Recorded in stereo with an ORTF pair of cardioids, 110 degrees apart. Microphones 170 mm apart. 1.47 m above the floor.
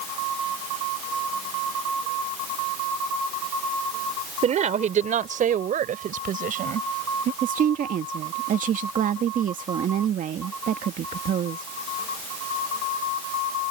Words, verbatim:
But now he did not say a word of his position. The stranger answered that she should gladly be useful in any way that could be proposed.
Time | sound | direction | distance
4.4 | a woman speaking | 45° right | ?
7.4 | a woman speaking | 50° right | ?